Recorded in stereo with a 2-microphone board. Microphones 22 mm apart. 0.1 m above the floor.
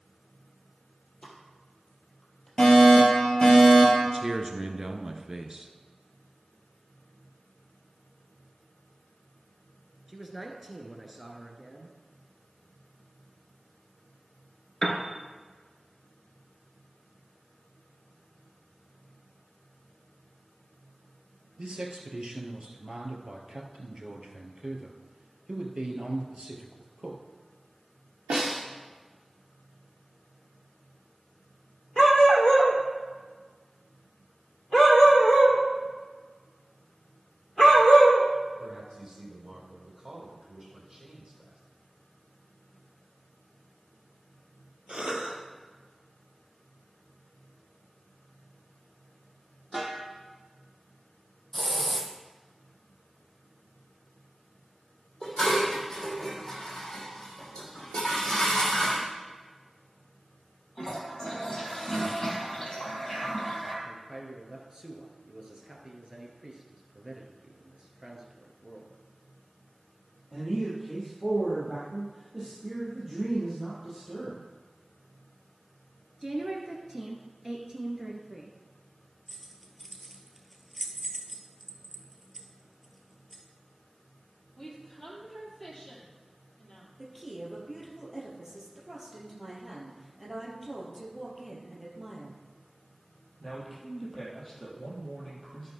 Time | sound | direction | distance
1.2 | a pop | 25° left (ahead or behind) | 2.5 m
2.6 | a fire alarm | 40° left (ahead or behind) | 3.5 m
4.1 | a man speaking | 20° right (ahead or behind) | 1.1 m
10.1 | a man speaking | 5° right (ahead or behind) | 1.5 m
14.8 | a piano | 25° left (ahead or behind) | 1.4 m
21.6 | a man speaking | 50° right (ahead or behind) | 1.7 m
28.3 | a snare drum | 35° right (ahead or behind) | 3.5 m
32.0 | a dog barking | 25° left (ahead or behind) | 2.5 m
38.6 | a man speaking | 35° right (ahead or behind) | 4.5 m
44.9 | a cough | 50° right (ahead or behind) | 2.5 m
49.7 | a snare drum | 20° right (ahead or behind) | 3.5 m
51.5 | a hiss | 5° left (ahead or behind) | 1.3 m
55.2 | dishes clattering | 35° left (ahead or behind) | 2.5 m
60.8 | a toilet flushing | 30° left (ahead or behind) | 3 m
63.9 | a man speaking | 35° right (ahead or behind) | 1.9 m
70.3 | a man speaking | 5° right (ahead or behind) | 3 m
76.2 | a woman speaking | 25° right (ahead or behind) | 1.4 m
79.3 | keys jangling | 5° left (ahead or behind) | 1.4 m
84.6 | a woman speaking | 30° left (ahead or behind) | 3 m
87.0 | a woman speaking | 15° right (ahead or behind) | 3 m
93.4 | a man speaking | 25° left (ahead or behind) | 3.5 m